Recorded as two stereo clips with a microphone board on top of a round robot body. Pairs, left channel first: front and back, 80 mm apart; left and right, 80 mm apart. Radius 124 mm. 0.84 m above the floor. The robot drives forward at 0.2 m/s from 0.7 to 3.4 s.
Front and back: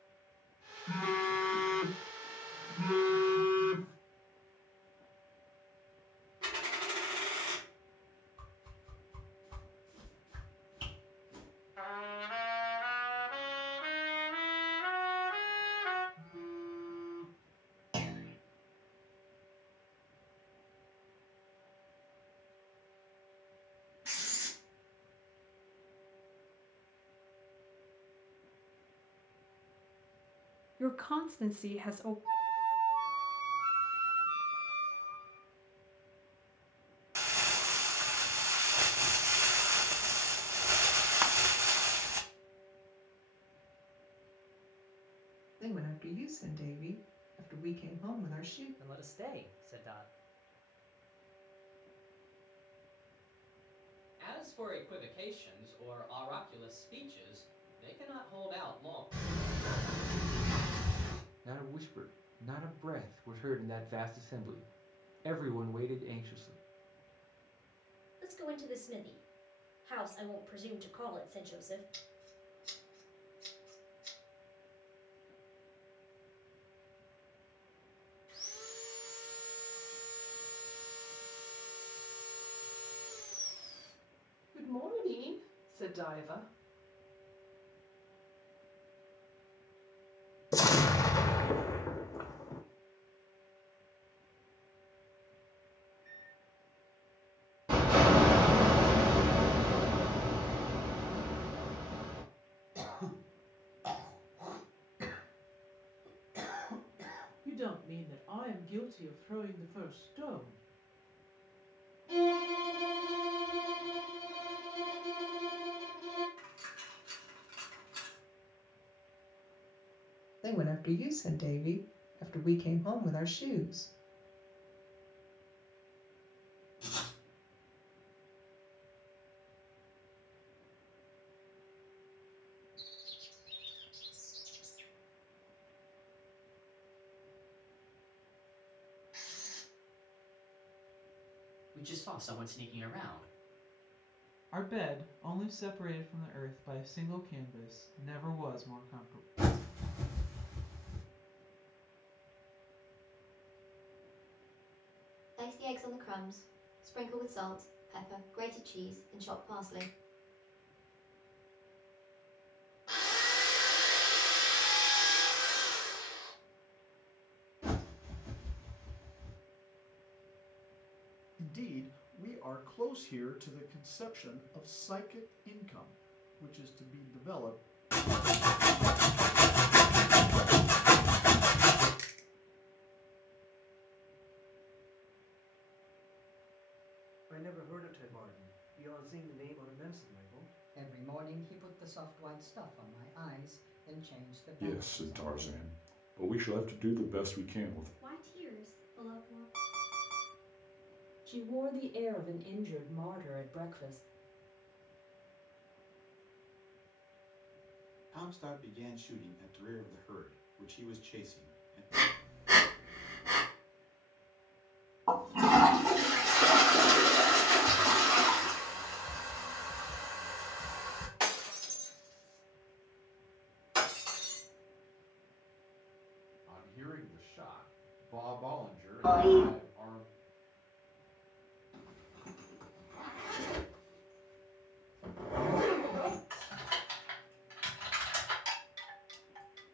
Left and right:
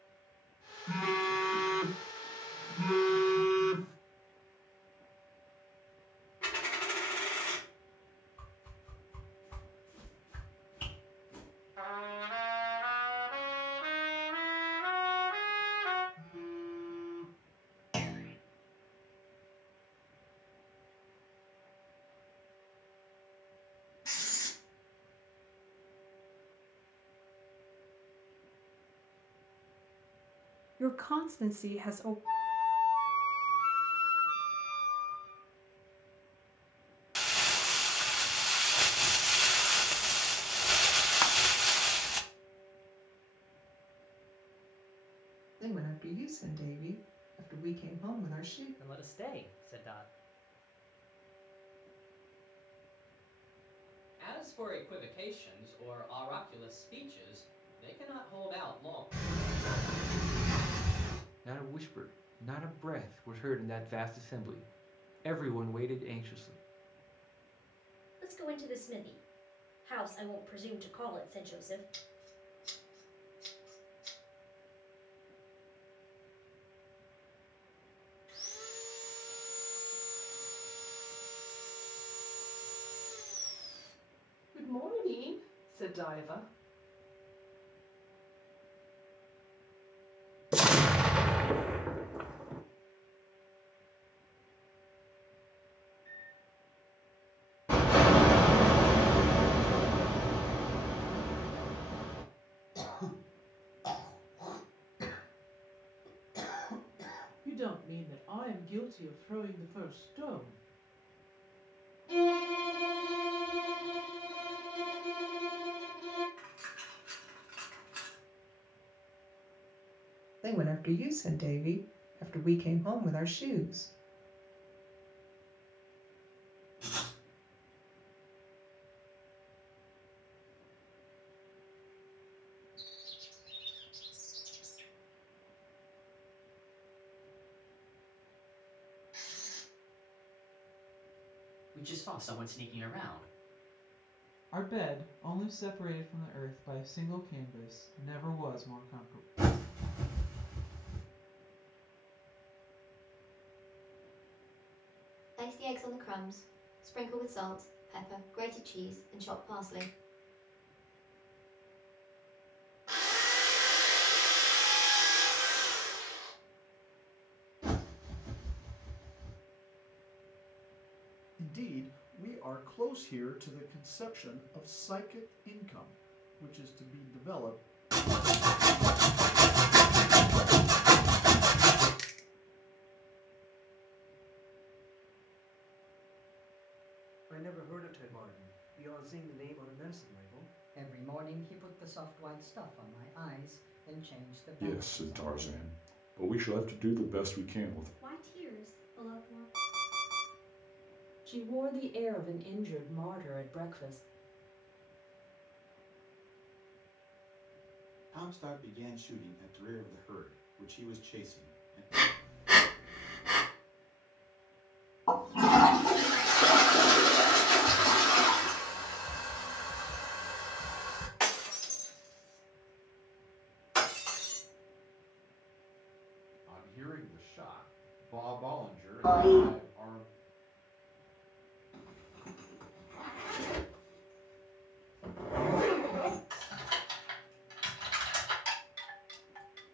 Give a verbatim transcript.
Your constancy has opened. They went after you, said Davy, after we came home with our sheep. Then let us stay, said Dot. As for equivocations or oraculous speeches, they cannot hold out long. Not a whisper, not a breath was heard in that vast assembly. Everyone waited anxiously. Let's go into the smithy. House I won't presume to call it, said Joseph. Good morning, said Diva. You don't mean that I am guilty of throwing the first stone? They went after you, said Davy, after we came home with our shoes. We just saw someone sneaking around. Our bed, only separated from the earth by a single canvas, never was more comfortable. Place the eggs on the crumbs. Sprinkle with salt, pepper, grated cheese, and chopped parsley. Indeed, we are close here to the conception of psychic income, which is to be developed. I never heard of Ted Martin, beyond seeing the name on a medicine label. Every morning he put the soft white stuff on my eyes, then changed the bandages. Yes, said Tarzan, but we shall have to do the best we can with it. Why tears, beloved one? She wore the air of an injured martyr at breakfast. Comstock began shooting at the rear of the herd, which he was chasing. On hearing the shot, Bob Bollinger and five armed...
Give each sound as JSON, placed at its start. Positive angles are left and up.
{"t": 0.9, "sound": "a phone buzzing", "azimuth_deg": -10, "distance_m": 0.7}
{"t": 6.4, "sound": "a dropped coin", "azimuth_deg": 165, "distance_m": 1.0}
{"t": 8.4, "sound": "a whoosh", "azimuth_deg": 160, "distance_m": 0.7}
{"t": 11.8, "sound": "a trumpet", "azimuth_deg": -85, "distance_m": 1.1}
{"t": 16.2, "sound": "a phone buzzing", "azimuth_deg": 140, "distance_m": 1.9}
{"t": 17.9, "sound": "a clunk", "azimuth_deg": 175, "distance_m": 0.5}
{"t": 24.1, "sound": "writing", "azimuth_deg": 130, "distance_m": 1.6}
{"t": 30.8, "sound": "a woman speaking", "azimuth_deg": -115, "distance_m": 0.5}
{"t": 32.2, "sound": "a flute", "azimuth_deg": 155, "distance_m": 0.5}
{"t": 37.1, "sound": "crumpling", "azimuth_deg": -175, "distance_m": 0.5}
{"t": 41.2, "sound": "crushing", "azimuth_deg": 130, "distance_m": 0.7}
{"t": 45.6, "sound": "a woman speaking", "azimuth_deg": -125, "distance_m": 1.4}
{"t": 48.8, "sound": "a man speaking", "azimuth_deg": 145, "distance_m": 0.6}
{"t": 54.2, "sound": "a man speaking", "azimuth_deg": 150, "distance_m": 1.9}
{"t": 59.1, "sound": "a sliding door", "azimuth_deg": -160, "distance_m": 1.7}
{"t": 61.5, "sound": "a man speaking", "azimuth_deg": 175, "distance_m": 0.6}
{"t": 68.2, "sound": "a woman speaking", "azimuth_deg": 155, "distance_m": 2.0}
{"t": 71.9, "sound": "scissors", "azimuth_deg": -170, "distance_m": 1.8}
{"t": 78.3, "sound": "sawing", "azimuth_deg": 170, "distance_m": 2.0}
{"t": 84.5, "sound": "a woman speaking", "azimuth_deg": 170, "distance_m": 1.4}
{"t": 90.5, "sound": "an explosion", "azimuth_deg": -15, "distance_m": 0.5}
{"t": 96.0, "sound": "a microwave", "azimuth_deg": 140, "distance_m": 1.3}
{"t": 97.7, "sound": "an explosion", "azimuth_deg": 155, "distance_m": 1.4}
{"t": 102.8, "sound": "throat clearing", "azimuth_deg": 120, "distance_m": 0.7}
{"t": 107.5, "sound": "a woman speaking", "azimuth_deg": -135, "distance_m": 1.1}
{"t": 112.1, "sound": "a violin", "azimuth_deg": 135, "distance_m": 2.0}
{"t": 116.4, "sound": "a dropped coin", "azimuth_deg": -160, "distance_m": 0.5}
{"t": 120.4, "sound": "a woman speaking", "azimuth_deg": -35, "distance_m": 0.7}
{"t": 126.8, "sound": "writing", "azimuth_deg": -15, "distance_m": 0.7}
{"t": 132.8, "sound": "a bird", "azimuth_deg": -160, "distance_m": 1.2}
{"t": 139.1, "sound": "writing", "azimuth_deg": -100, "distance_m": 1.5}
{"t": 141.7, "sound": "a man speaking", "azimuth_deg": 150, "distance_m": 2.0}
{"t": 144.5, "sound": "a woman speaking", "azimuth_deg": 100, "distance_m": 0.7}
{"t": 149.4, "sound": "a bird", "azimuth_deg": -140, "distance_m": 0.8}
{"t": 155.4, "sound": "a woman speaking", "azimuth_deg": 175, "distance_m": 2.0}
{"t": 159.8, "sound": "a finger snap", "azimuth_deg": 140, "distance_m": 1.3}
{"t": 162.9, "sound": "a drill", "azimuth_deg": -40, "distance_m": 0.6}
{"t": 167.6, "sound": "a bird", "azimuth_deg": -125, "distance_m": 0.9}
{"t": 171.4, "sound": "a man speaking", "azimuth_deg": 60, "distance_m": 0.8}
{"t": 177.9, "sound": "sawing", "azimuth_deg": -60, "distance_m": 0.5}
{"t": 182.0, "sound": "chewing", "azimuth_deg": 175, "distance_m": 0.6}
{"t": 187.3, "sound": "a man speaking", "azimuth_deg": 180, "distance_m": 1.0}
{"t": 190.8, "sound": "a man speaking", "azimuth_deg": -155, "distance_m": 0.9}
{"t": 194.6, "sound": "a man speaking", "azimuth_deg": -130, "distance_m": 0.7}
{"t": 198.0, "sound": "a woman speaking", "azimuth_deg": 165, "distance_m": 2.0}
{"t": 199.5, "sound": "an alarm clock", "azimuth_deg": -110, "distance_m": 1.2}
{"t": 201.3, "sound": "a woman speaking", "azimuth_deg": 175, "distance_m": 1.7}
{"t": 208.1, "sound": "a man speaking", "azimuth_deg": -100, "distance_m": 1.5}
{"t": 211.9, "sound": "breathing", "azimuth_deg": -160, "distance_m": 1.2}
{"t": 215.1, "sound": "a toilet flushing", "azimuth_deg": 125, "distance_m": 1.0}
{"t": 221.2, "sound": "breaking glass", "azimuth_deg": 170, "distance_m": 1.5}
{"t": 226.5, "sound": "a man speaking", "azimuth_deg": -150, "distance_m": 0.8}
{"t": 229.0, "sound": "a toilet flushing", "azimuth_deg": 115, "distance_m": 1.2}
{"t": 231.7, "sound": "a zipper", "azimuth_deg": 155, "distance_m": 1.7}
{"t": 236.3, "sound": "typing on a keyboard", "azimuth_deg": -115, "distance_m": 0.9}
{"t": 238.4, "sound": "a chime", "azimuth_deg": 165, "distance_m": 2.0}